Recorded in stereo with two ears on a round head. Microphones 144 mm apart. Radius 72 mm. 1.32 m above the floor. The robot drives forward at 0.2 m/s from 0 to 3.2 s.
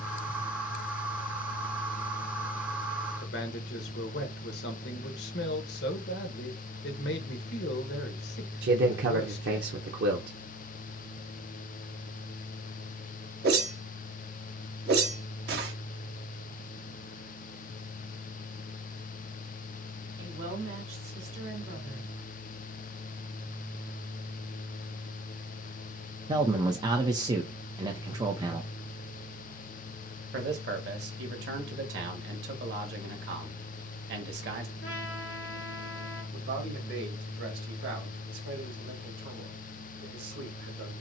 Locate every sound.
3.2 s a man speaking: 70° left (ahead or behind), 1.0 m
8.6 s a man speaking: 65° right (ahead or behind), 0.7 m
13.4 s a whoosh: 65° right (ahead or behind), 1.2 m
20.2 s a woman speaking: 85° right, 2.5 m
26.3 s a man speaking: 25° right (ahead or behind), 0.6 m
30.3 s a man speaking: 65° right (ahead or behind), 1.4 m
34.8 s a trumpet: 80° left, 2.5 m
36.3 s a man speaking: 75° right (ahead or behind), 1.9 m